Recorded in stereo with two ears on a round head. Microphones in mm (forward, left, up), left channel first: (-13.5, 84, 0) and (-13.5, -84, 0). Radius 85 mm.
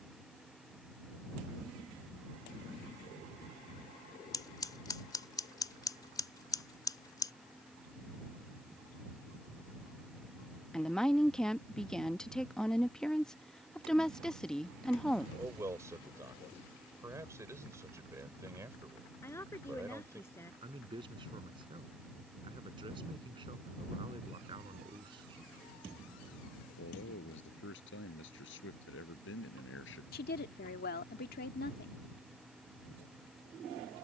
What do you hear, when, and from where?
4.3 s scissors: 20° left (ahead or behind)
10.7 s a woman speaking: 5° left (ahead or behind)
15.4 s a man speaking: 15° right (ahead or behind)
19.2 s a woman speaking: 15° left (ahead or behind)
20.6 s a man speaking: 25° right (ahead or behind)
26.8 s a man speaking: 75° left (ahead or behind)
30.1 s a woman speaking: 55° left (ahead or behind)